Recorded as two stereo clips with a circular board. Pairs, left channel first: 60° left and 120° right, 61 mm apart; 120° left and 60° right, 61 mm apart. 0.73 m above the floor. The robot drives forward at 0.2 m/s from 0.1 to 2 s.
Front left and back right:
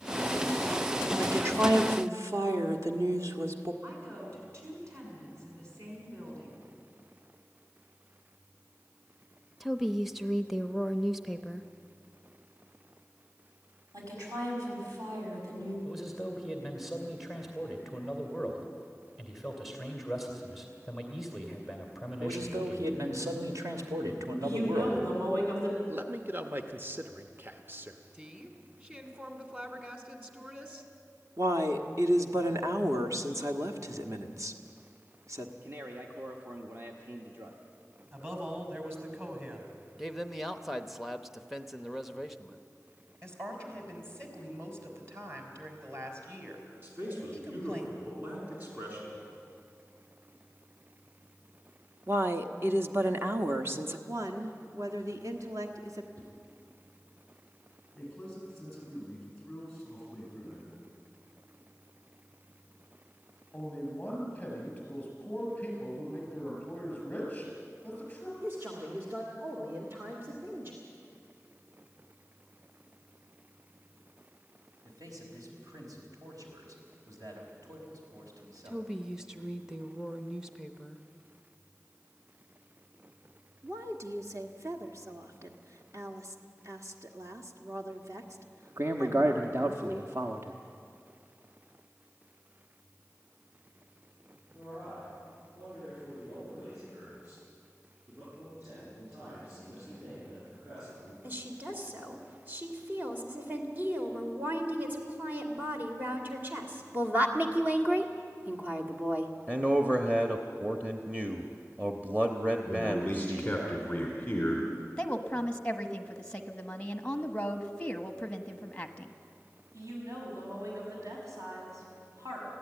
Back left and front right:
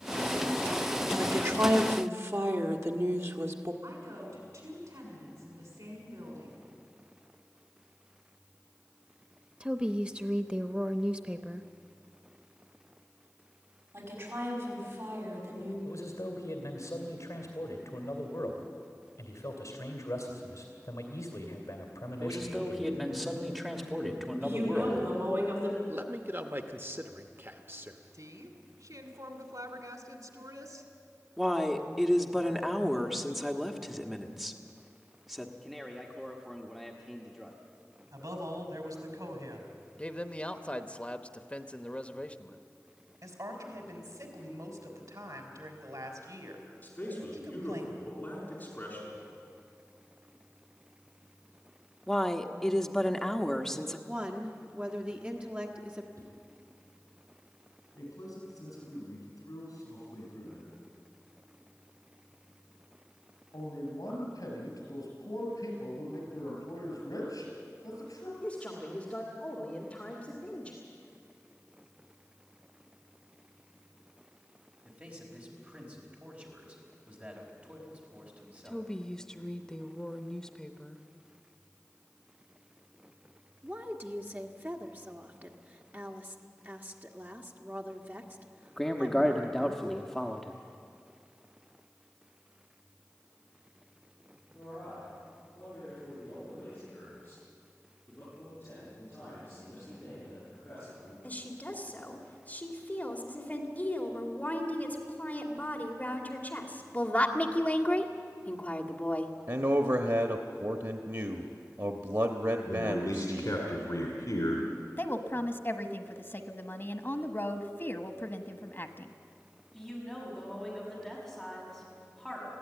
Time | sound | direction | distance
1.2 | a woman speaking | 90° right | 1.6 m
3.8 | a woman speaking | 85° right | 6.5 m
9.6 | a woman speaking | 40° right | 0.6 m
13.9 | a woman speaking | 100° right | 5.5 m
15.8 | a man speaking | 150° left | 2.5 m
22.2 | a man speaking | 145° right | 2.5 m
24.4 | a woman speaking | 100° right | 6 m
25.9 | a man speaking | 90° right | 0.9 m
28.1 | a woman speaking | 55° right | 2.5 m
31.4 | a woman speaking | 145° right | 1.4 m
35.6 | a man speaking | 150° right | 1.3 m
38.1 | a man speaking | 65° right | 4 m
40.0 | a man speaking | 155° left | 0.9 m
43.2 | a woman speaking | 75° right | 3.5 m
46.8 | a man speaking | 175° right | 6 m
52.1 | a woman speaking | 155° right | 1.1 m
54.1 | a woman speaking | 125° right | 1.3 m
56.1 | a whoosh | 80° right | 4.5 m
58.0 | a man speaking | 145° left | 9 m
63.5 | a man speaking | 130° left | 6 m
68.4 | a man speaking | 170° right | 2 m
74.8 | a man speaking | 125° right | 4.5 m
78.7 | a woman speaking | straight behind | 0.9 m
83.6 | a woman speaking | 110° right | 1.5 m
88.8 | a man speaking | 155° right | 0.9 m
94.5 | a man speaking | 175° right | 9.5 m
101.2 | a woman speaking | 175° right | 2.5 m
106.9 | a woman speaking | 175° right | 1.5 m
109.5 | a man speaking | 60° right | 1.0 m
112.7 | a man speaking | 130° left | 2.5 m
115.0 | a woman speaking | 120° left | 1.2 m
119.7 | a woman speaking | 150° right | 6.5 m